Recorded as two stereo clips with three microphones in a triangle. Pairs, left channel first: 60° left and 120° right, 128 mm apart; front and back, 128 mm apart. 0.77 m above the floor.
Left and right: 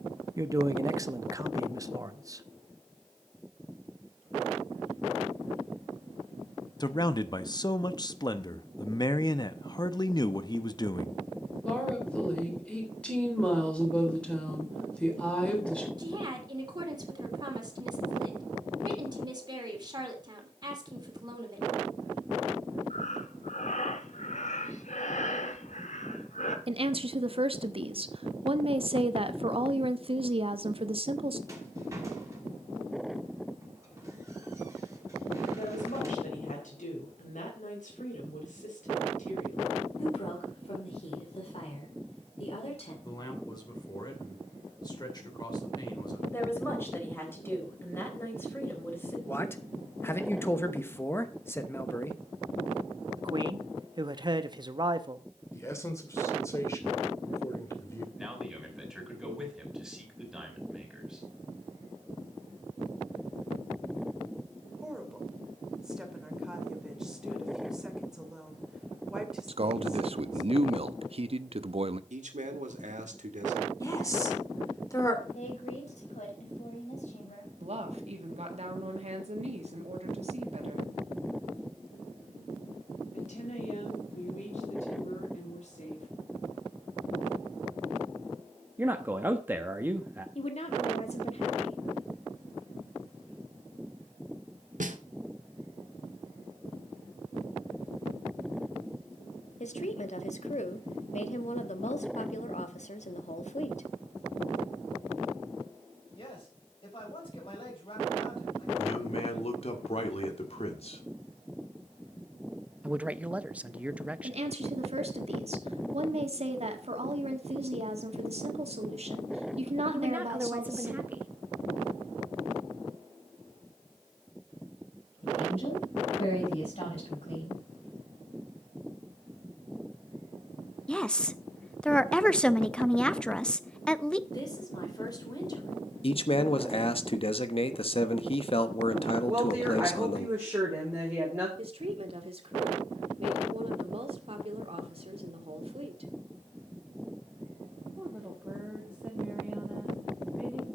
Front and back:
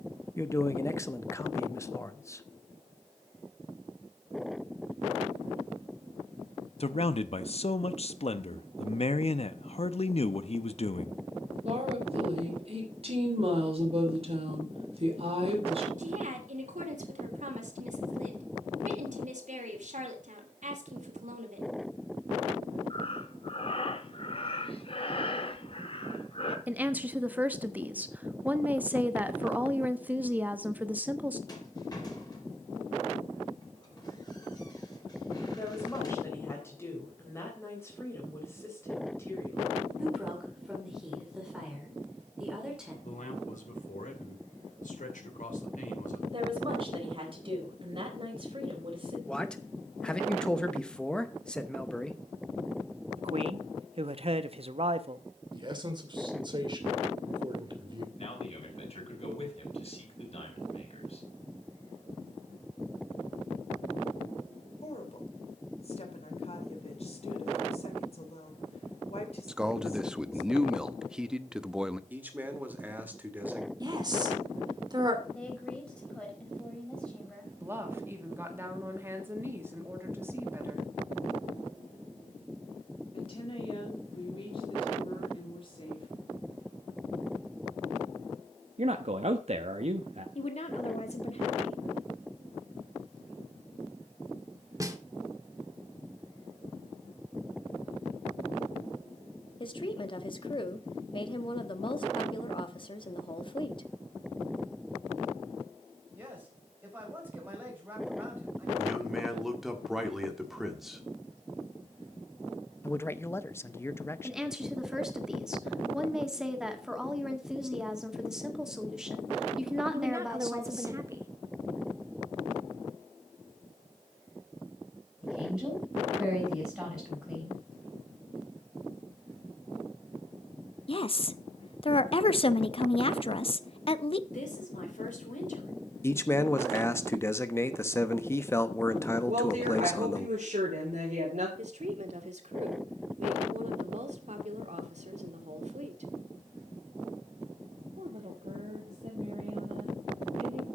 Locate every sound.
0.4 s a man speaking: 60° right, 0.8 m
6.8 s a man speaking: 10° left, 0.6 m
11.7 s a woman speaking: 140° left, 3.5 m
16.0 s a woman speaking: 175° right, 3 m
22.9 s breathing: 45° left, 1.1 m
26.7 s a woman speaking: 105° right, 0.9 m
31.5 s a rattle: 55° right, 2.5 m
35.5 s a woman speaking: 70° left, 3.5 m
40.0 s a woman speaking: 95° left, 2.5 m
43.0 s a man speaking: 5° left, 3 m
46.3 s a woman speaking: 130° left, 4 m
49.3 s a man speaking: 70° left, 1.0 m
53.2 s a man speaking: 160° right, 0.8 m
55.5 s a man speaking: 125° left, 2.5 m
58.1 s a man speaking: 35° right, 4 m
64.8 s a woman speaking: 35° right, 2.5 m
69.5 s a man speaking: 95° right, 0.6 m
72.1 s a man speaking: 105° right, 1.8 m
73.8 s a woman speaking: 125° left, 2.5 m
75.3 s a woman speaking: 80° left, 4 m
77.6 s a woman speaking: 110° right, 1.7 m
83.1 s a woman speaking: 45° left, 2.5 m
88.8 s a man speaking: 170° left, 0.8 m
90.3 s a woman speaking: 30° left, 1.5 m
94.8 s a snare drum: 115° right, 1.2 m
99.6 s a woman speaking: 45° left, 1.2 m
106.1 s a man speaking: 105° left, 4.5 m
108.8 s a man speaking: 90° left, 1.9 m
112.8 s a man speaking: 50° right, 0.5 m
114.2 s a woman speaking: 95° right, 1.7 m
119.9 s a woman speaking: 170° right, 0.9 m
125.2 s a woman speaking: 100° left, 5.5 m
130.9 s a woman speaking: 20° right, 0.6 m
134.3 s a woman speaking: straight ahead, 3.5 m
136.0 s a man speaking: 65° left, 0.9 m
139.3 s a woman speaking: 175° left, 3 m
141.6 s a woman speaking: 155° right, 1.7 m
148.0 s a woman speaking: 165° left, 1.5 m